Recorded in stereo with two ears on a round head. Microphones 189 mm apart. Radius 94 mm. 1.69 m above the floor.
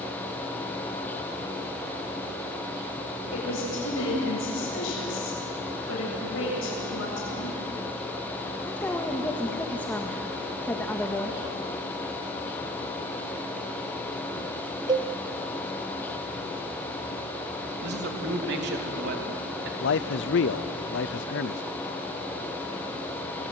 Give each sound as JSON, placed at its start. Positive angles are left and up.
{"t": 3.3, "sound": "a woman speaking", "side_deg": 75, "distance_m": 8.0}
{"t": 8.6, "sound": "a woman speaking", "side_deg": 10, "distance_m": 1.8}
{"t": 14.9, "sound": "a cowbell", "side_deg": -20, "distance_m": 0.7}
{"t": 17.8, "sound": "a man speaking", "side_deg": -60, "distance_m": 3.0}
{"t": 19.8, "sound": "a man speaking", "side_deg": 60, "distance_m": 0.7}